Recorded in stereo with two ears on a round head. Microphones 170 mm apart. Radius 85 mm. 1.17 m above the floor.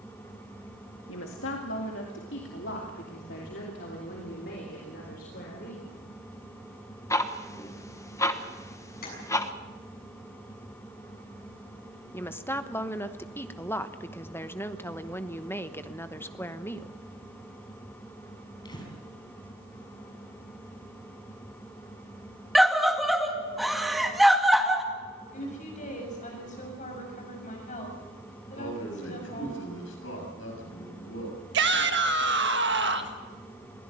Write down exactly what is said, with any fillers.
You must stop long enough to eat a lot, because there's no telling when we may get another square meal. You must stop long enough to eat a lot, because there's no telling when you may get another square meal. In a few days, I had so far recovered my health that I would still fall. Truth in this thought, not to put you low.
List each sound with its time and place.
1.1 s a woman speaking: 80° left, 2.0 m; by 5.9 s 55° left (ahead or behind), 4.5 m
7.1 s ticking: 15° left (ahead or behind), 1.1 m
9.0 s tapping: 55° left (ahead or behind), 7 m
12.1 s a woman speaking: 10° left (ahead or behind), 1.0 m
18.6 s breathing: 25° left (ahead or behind), 3.5 m
22.6 s a scream: centre (ahead or behind), 2 m
25.3 s a woman speaking: 40° left (ahead or behind), 6.5 m
28.5 s a man speaking: 80° left, 6.5 m
31.5 s a shout: 65° right (ahead or behind), 1.6 m